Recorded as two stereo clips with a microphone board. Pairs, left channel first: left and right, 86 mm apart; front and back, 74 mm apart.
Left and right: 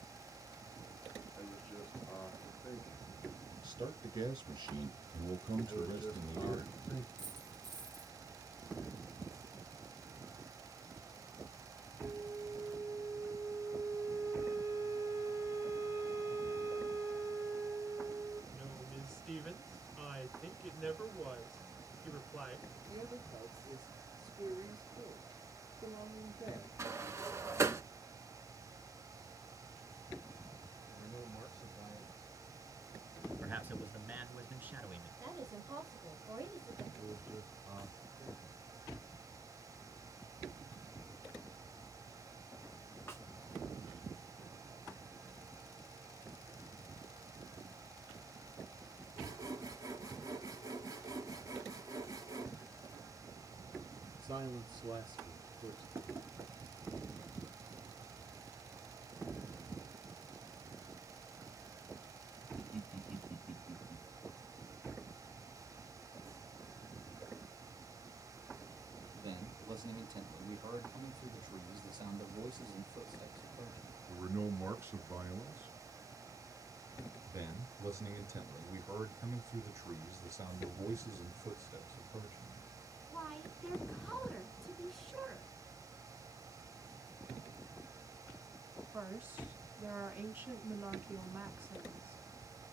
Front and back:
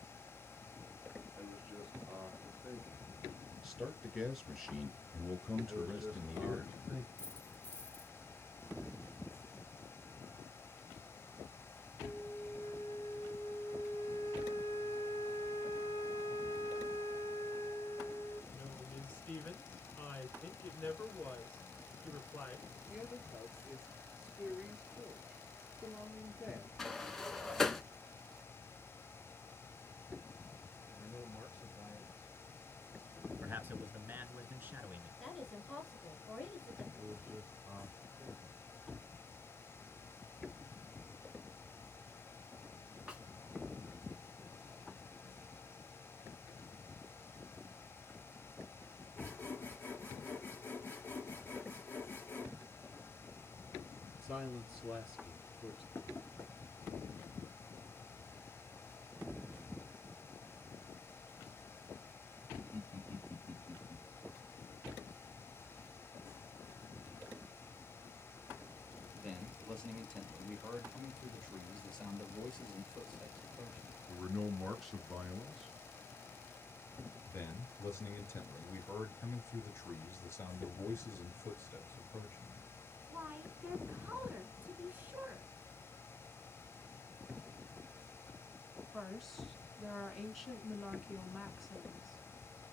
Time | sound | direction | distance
1.4 | a man speaking | 120° left | 1.7 m
3.6 | a man speaking | 90° right | 3 m
5.7 | a man speaking | 120° left | 2 m
7.2 | a dropped coin | 75° right | 2 m
12.0 | a flute | 30° right | 1.0 m
18.5 | a woman speaking | 10° left | 1.4 m
22.9 | a woman speaking | 90° right | 2.5 m
26.8 | a sliding door | 80° right | 0.7 m
30.9 | a man speaking | 55° right | 3 m
33.4 | a man speaking | 140° right | 1.3 m
35.2 | a woman speaking | 85° right | 2.5 m
37.0 | a man speaking | 120° right | 1.6 m
43.1 | a snare drum | 120° left | 0.9 m
49.2 | sawing | 55° right | 2.5 m
54.2 | a man speaking | 90° right | 2.5 m
56.0 | knocking | 45° right | 2 m
62.6 | laughter | 5° left | 1.1 m
69.2 | a man speaking | 80° right | 2 m
74.1 | a man speaking | 85° right | 1.4 m
77.3 | a man speaking | 50° right | 1.7 m
83.1 | a woman speaking | 175° left | 1.1 m
88.9 | a woman speaking | 85° right | 1.3 m